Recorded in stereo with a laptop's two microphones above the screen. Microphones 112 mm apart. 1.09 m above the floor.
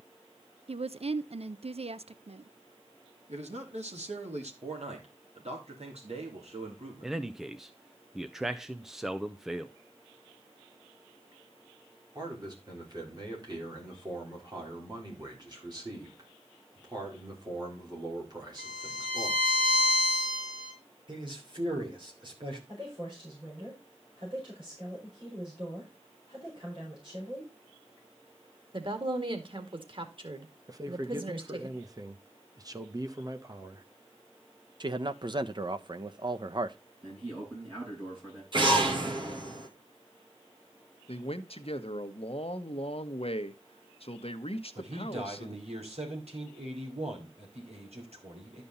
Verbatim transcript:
He was in an enthusiastic mood. It is not necessarily or night. The doctor thinks day will show improvement. In any case, the attractions seldom fail. Part of this benefit may appear in the form of higher money wages received, part in the form of the lower price of things bought. He is furious, especially... Had they forced his window? Had they took a skeleton key to his door? Had they come down the chimney? The Babylonian camp was captured. If they the forgive me for taken... anything, it shall be for my power. She had not presented her offering with all her heart. Then he opened the outer door for them. They went together a long, long way, till they reached the but palace. He died in the year seventeen eighty-one at the age of twenty-eight.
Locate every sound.
0.7 s a woman speaking: 65° right (ahead or behind), 0.5 m
3.3 s a man speaking: 75° right (ahead or behind), 2 m
4.6 s a man speaking: 70° right (ahead or behind), 3 m
7.0 s a man speaking: 5° right (ahead or behind), 0.6 m
12.2 s a man speaking: 40° right (ahead or behind), 3.5 m
18.6 s a violin: 50° right (ahead or behind), 4.5 m
21.1 s a man speaking: 45° right (ahead or behind), 3 m
22.7 s a woman speaking: 45° right (ahead or behind), 5 m
28.7 s a woman speaking: 50° right (ahead or behind), 2 m
30.7 s a man speaking: 35° right (ahead or behind), 0.8 m
34.8 s a man speaking: 40° right (ahead or behind), 0.8 m
37.0 s a man speaking: 40° right (ahead or behind), 10 m
38.5 s an explosion: 45° right (ahead or behind), 1.8 m
41.1 s a man speaking: 60° left (ahead or behind), 1.0 m
44.8 s a man speaking: 65° right (ahead or behind), 3.5 m